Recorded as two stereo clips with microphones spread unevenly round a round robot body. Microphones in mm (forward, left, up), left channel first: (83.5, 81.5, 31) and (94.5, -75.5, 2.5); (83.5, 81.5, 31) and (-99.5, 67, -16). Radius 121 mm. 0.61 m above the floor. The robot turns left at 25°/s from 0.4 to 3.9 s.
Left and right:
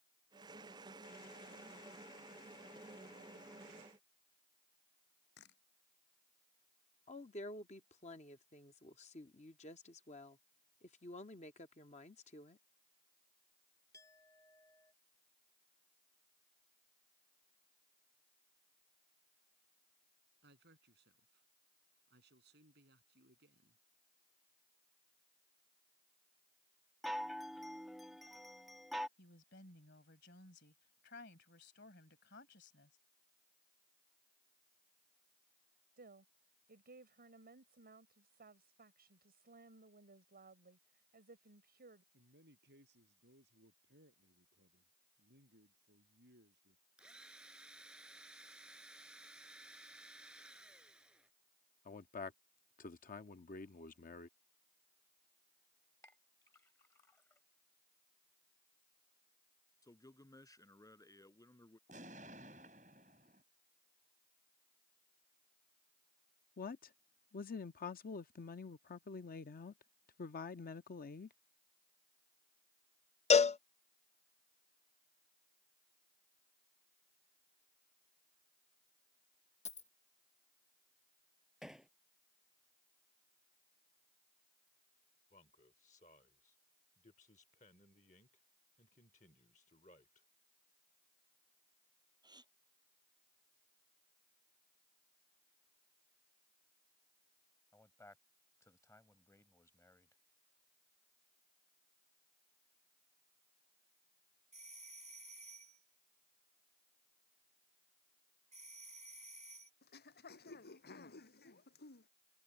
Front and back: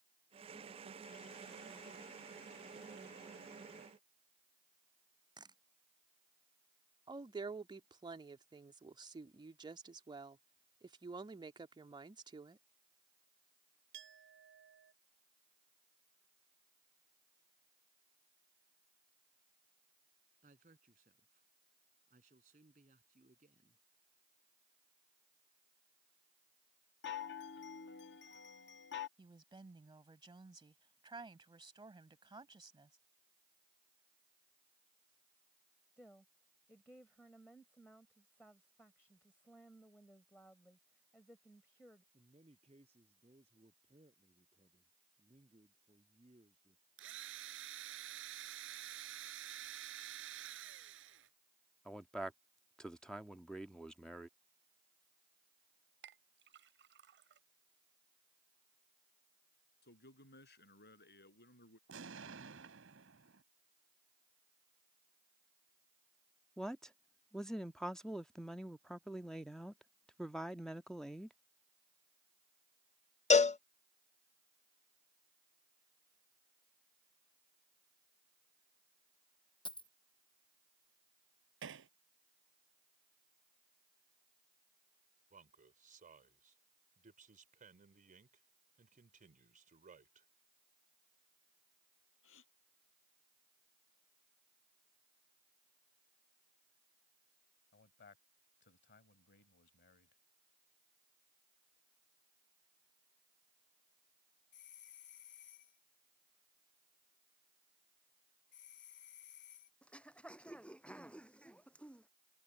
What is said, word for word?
Oh, there will be plenty of things that will suit you just as well, if you only make up your minds to it. Divert yourself. I shall soon be at you again. He was bending over Jonesy, trying to restore him to consciousness. Still, it gave her an immense amount of satisfaction to slam the windows loudly, as if in pure... In many cases, those who apparently recovered lingered for years with... I went back to the time when Braden was married. So Gilgamesh and Arad Ea went on their way. What? Was it impossible if the money were properly laid out to provide medical aid? Vanka sighs, dips his pen in the ink, and continues to write. I went back to the time when Braden was married.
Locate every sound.
5.4 s a camera shutter: 120° left
7.1 s a woman speaking: 145° left
13.9 s a clink: 170° left
20.4 s a man speaking: 115° right
27.0 s a chime: 5° right
29.2 s a woman speaking: 120° left
36.0 s a woman speaking: 80° right
42.1 s a man speaking: 110° right
47.0 s a drill: 170° right
51.9 s a man speaking: 105° left
56.0 s a clink: 175° left
59.8 s a man speaking: 30° left
61.9 s an explosion: 145° right
66.6 s a woman speaking: 105° left
73.3 s a cowbell: 60° left
79.7 s a dropped coin: 60° left
81.6 s hammering: 175° right
85.3 s a man speaking: 150° left
92.2 s a gasp: 25° right
97.7 s a man speaking: 25° left
104.5 s a doorbell: 45° right
109.8 s throat clearing: 90° left